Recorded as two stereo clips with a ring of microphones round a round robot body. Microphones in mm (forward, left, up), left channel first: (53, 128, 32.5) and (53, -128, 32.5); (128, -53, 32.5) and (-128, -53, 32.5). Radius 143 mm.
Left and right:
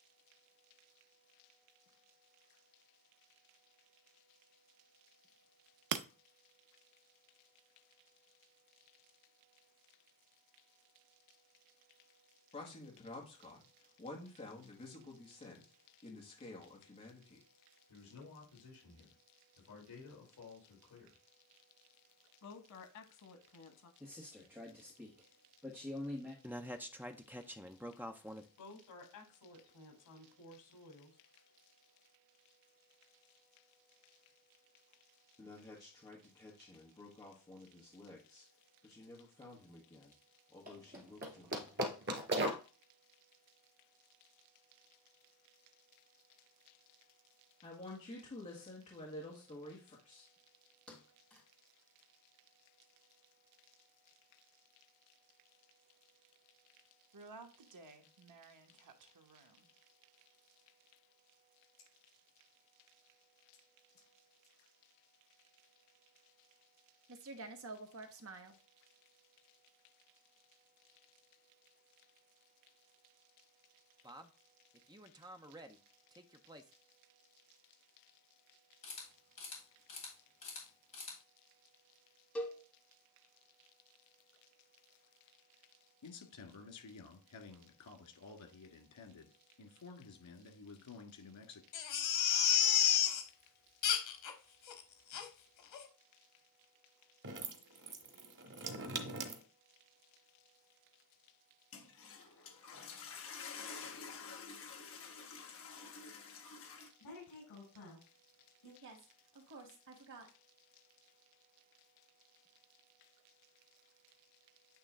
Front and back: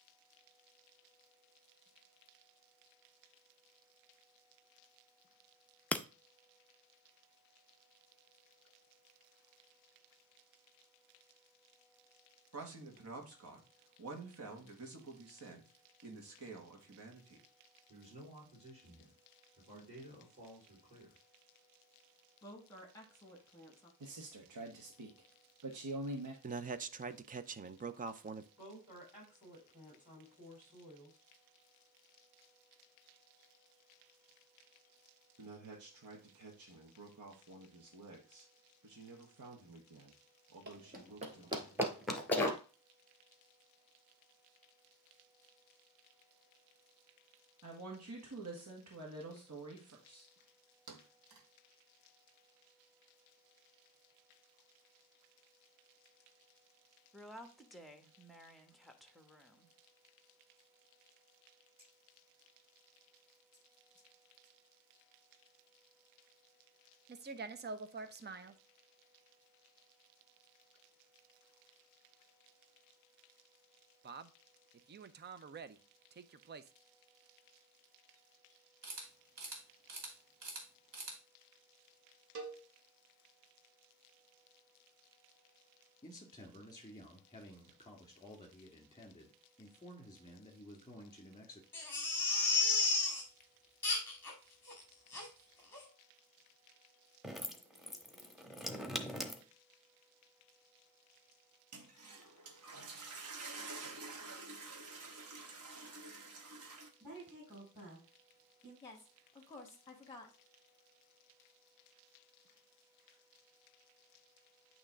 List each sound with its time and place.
5.9 s breaking glass: 85° right, 0.5 m
12.5 s a man speaking: 155° left, 1.8 m
17.9 s a man speaking: 110° left, 4 m
22.4 s a woman speaking: 80° left, 1.6 m
24.0 s a man speaking: 175° right, 1.0 m
26.4 s a man speaking: 165° right, 0.5 m
28.6 s a woman speaking: 95° left, 3 m
35.4 s a man speaking: 165° left, 1.3 m
40.7 s running footsteps: 145° right, 1.3 m; by 42.6 s 70° right, 1.2 m
47.6 s a woman speaking: 155° left, 1.7 m
50.9 s a thud: 175° left, 1.4 m
57.1 s a woman speaking: 90° right, 1.1 m
61.8 s scissors: 120° left, 5 m
67.1 s a woman speaking: 130° right, 0.9 m
74.0 s a man speaking: 160° right, 0.6 m
78.8 s a camera shutter: 150° left, 2.5 m
82.3 s a cowbell: 175° left, 1.0 m
86.0 s a man speaking: 75° left, 1.9 m
91.7 s a baby crying: 85° left, 1.5 m
97.2 s dripping: 90° right, 0.9 m
101.7 s a toilet flushing: 135° left, 0.9 m
107.0 s a woman speaking: 95° left, 4.5 m
108.8 s a woman speaking: 75° right, 1.6 m